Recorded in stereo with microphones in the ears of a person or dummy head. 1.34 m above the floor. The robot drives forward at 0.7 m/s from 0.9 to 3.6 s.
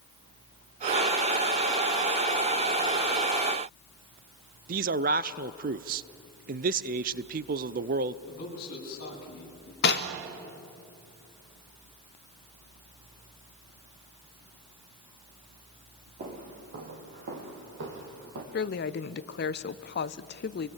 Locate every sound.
4.7 s a man speaking: 40° right (ahead or behind), 0.5 m
8.3 s a man speaking: 50° left (ahead or behind), 9 m
9.8 s knocking: 55° left (ahead or behind), 1.4 m
16.2 s footsteps: 30° right (ahead or behind), 2 m; by 18.4 s 60° right (ahead or behind), 3 m
18.5 s a woman speaking: 55° left (ahead or behind), 0.8 m